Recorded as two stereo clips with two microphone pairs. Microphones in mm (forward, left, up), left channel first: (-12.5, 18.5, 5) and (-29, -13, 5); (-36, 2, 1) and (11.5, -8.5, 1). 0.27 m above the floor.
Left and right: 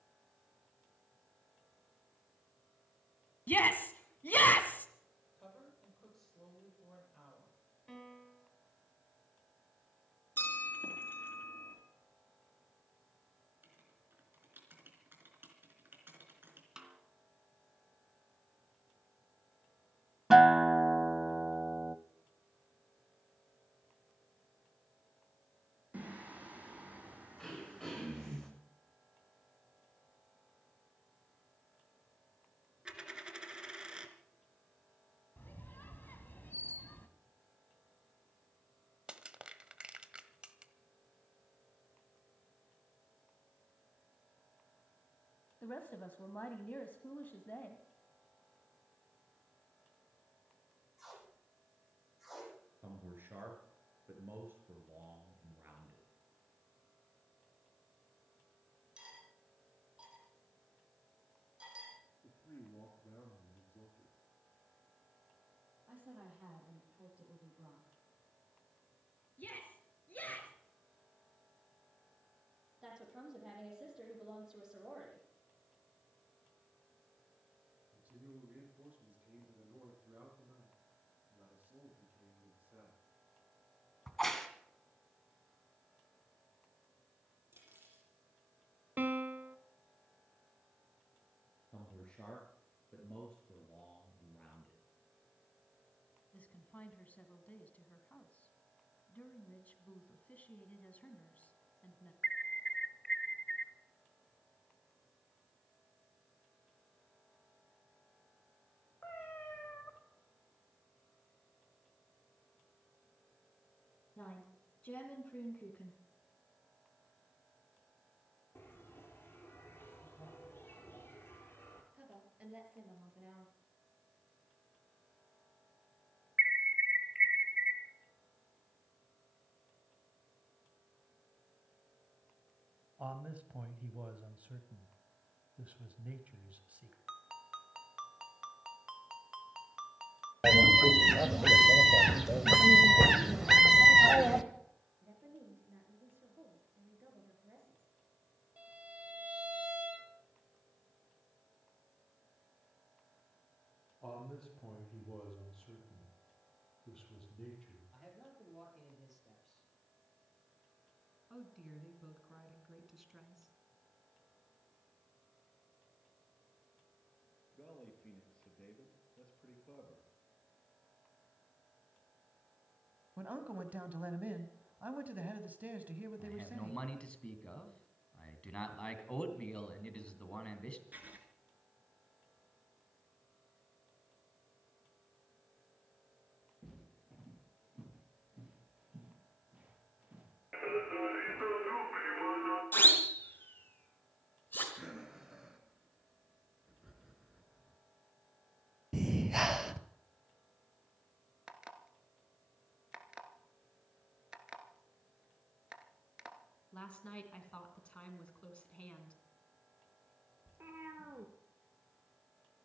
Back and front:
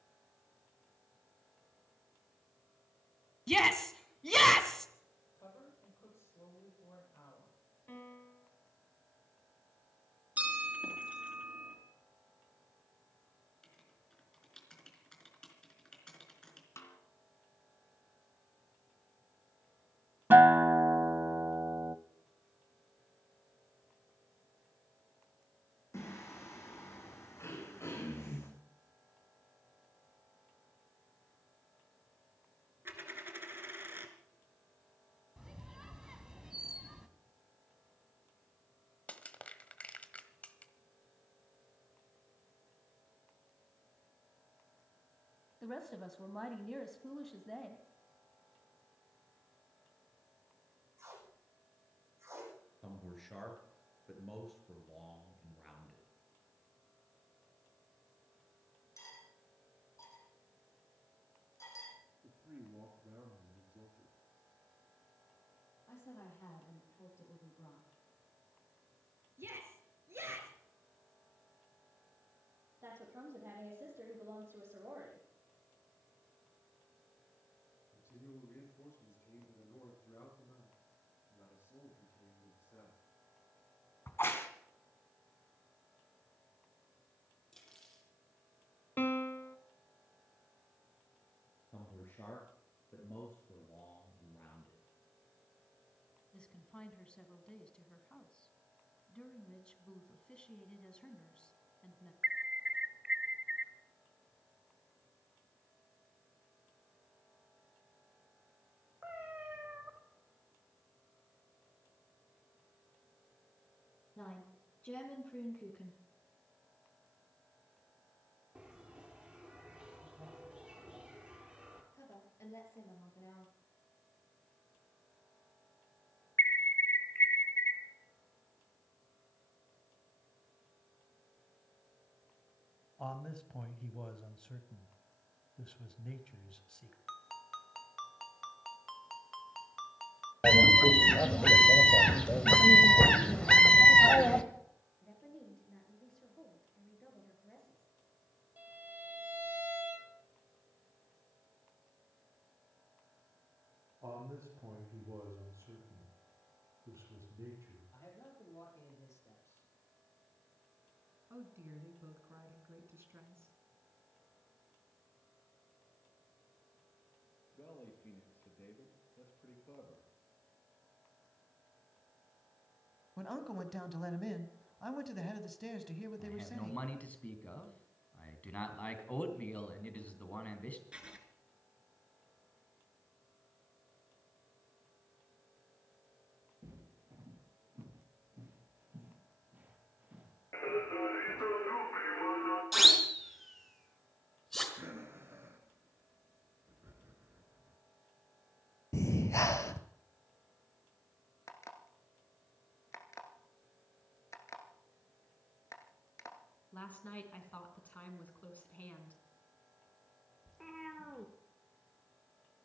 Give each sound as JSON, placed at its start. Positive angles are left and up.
{"t": 3.5, "sound": "a shout", "azimuth_deg": 90, "distance_m": 1.9}
{"t": 5.3, "sound": "a woman speaking", "azimuth_deg": 145, "distance_m": 9.5}
{"t": 7.9, "sound": "a piano", "azimuth_deg": 135, "distance_m": 2.5}
{"t": 10.4, "sound": "a bell", "azimuth_deg": 45, "distance_m": 4.5}
{"t": 13.6, "sound": "writing", "azimuth_deg": -115, "distance_m": 4.0}
{"t": 16.8, "sound": "a snare drum", "azimuth_deg": 170, "distance_m": 2.5}
{"t": 20.3, "sound": "a guitar", "azimuth_deg": -45, "distance_m": 0.8}
{"t": 25.9, "sound": "singing", "azimuth_deg": -165, "distance_m": 3.5}
{"t": 27.4, "sound": "throat clearing", "azimuth_deg": 140, "distance_m": 8.5}
{"t": 32.9, "sound": "a dropped coin", "azimuth_deg": -55, "distance_m": 2.0}
{"t": 35.4, "sound": "a squeak", "azimuth_deg": 65, "distance_m": 1.5}
{"t": 39.1, "sound": "crushing", "azimuth_deg": -155, "distance_m": 1.2}
{"t": 45.6, "sound": "a woman speaking", "azimuth_deg": 85, "distance_m": 1.5}
{"t": 51.0, "sound": "tape being pulled", "azimuth_deg": -35, "distance_m": 6.5}
{"t": 52.8, "sound": "a man speaking", "azimuth_deg": -105, "distance_m": 5.5}
{"t": 59.0, "sound": "cutlery clinking", "azimuth_deg": 180, "distance_m": 6.5}
{"t": 62.2, "sound": "a man speaking", "azimuth_deg": 35, "distance_m": 5.0}
{"t": 65.9, "sound": "a woman speaking", "azimuth_deg": -165, "distance_m": 10.0}
{"t": 69.4, "sound": "a shout", "azimuth_deg": 20, "distance_m": 4.5}
{"t": 72.8, "sound": "a woman speaking", "azimuth_deg": -45, "distance_m": 8.5}
{"t": 77.9, "sound": "a man speaking", "azimuth_deg": -170, "distance_m": 9.0}
{"t": 84.1, "sound": "a crack", "azimuth_deg": 140, "distance_m": 2.5}
{"t": 87.5, "sound": "cutlery clinking", "azimuth_deg": -110, "distance_m": 6.0}
{"t": 89.0, "sound": "a piano", "azimuth_deg": -150, "distance_m": 0.9}
{"t": 91.7, "sound": "a man speaking", "azimuth_deg": 125, "distance_m": 4.0}
{"t": 96.3, "sound": "a woman speaking", "azimuth_deg": 100, "distance_m": 2.5}
{"t": 102.2, "sound": "an alarm", "azimuth_deg": 25, "distance_m": 0.9}
{"t": 109.0, "sound": "a cat meowing", "azimuth_deg": 40, "distance_m": 5.0}
{"t": 114.2, "sound": "a woman speaking", "azimuth_deg": 110, "distance_m": 2.5}
{"t": 118.5, "sound": "a bell", "azimuth_deg": 60, "distance_m": 4.0}
{"t": 121.9, "sound": "a woman speaking", "azimuth_deg": -175, "distance_m": 6.0}
{"t": 126.4, "sound": "an alarm", "azimuth_deg": -175, "distance_m": 3.0}
{"t": 133.0, "sound": "a man speaking", "azimuth_deg": -125, "distance_m": 1.5}
{"t": 137.1, "sound": "a ringtone", "azimuth_deg": -120, "distance_m": 0.9}
{"t": 140.4, "sound": "a scream", "azimuth_deg": 180, "distance_m": 1.1}
{"t": 145.0, "sound": "a woman speaking", "azimuth_deg": -120, "distance_m": 6.5}
{"t": 148.6, "sound": "a violin", "azimuth_deg": -65, "distance_m": 2.5}
{"t": 154.0, "sound": "a man speaking", "azimuth_deg": -15, "distance_m": 8.0}
{"t": 157.9, "sound": "a man speaking", "azimuth_deg": 155, "distance_m": 7.5}
{"t": 161.3, "sound": "a woman speaking", "azimuth_deg": -40, "distance_m": 3.5}
{"t": 167.5, "sound": "a man speaking", "azimuth_deg": 125, "distance_m": 5.0}
{"t": 173.2, "sound": "a man speaking", "azimuth_deg": -105, "distance_m": 1.9}
{"t": 176.2, "sound": "a man speaking", "azimuth_deg": 115, "distance_m": 2.5}
{"t": 180.9, "sound": "writing", "azimuth_deg": -80, "distance_m": 2.5}
{"t": 186.6, "sound": "footsteps", "azimuth_deg": -30, "distance_m": 3.0}
{"t": 190.5, "sound": "singing", "azimuth_deg": 165, "distance_m": 7.0}
{"t": 192.7, "sound": "a siren", "azimuth_deg": 75, "distance_m": 4.0}
{"t": 194.8, "sound": "breathing", "azimuth_deg": -45, "distance_m": 2.0}
{"t": 198.9, "sound": "breathing", "azimuth_deg": 160, "distance_m": 1.0}
{"t": 201.5, "sound": "an alarm clock", "azimuth_deg": 175, "distance_m": 1.7}
{"t": 206.7, "sound": "a woman speaking", "azimuth_deg": 115, "distance_m": 3.5}
{"t": 210.5, "sound": "a cat meowing", "azimuth_deg": -110, "distance_m": 2.0}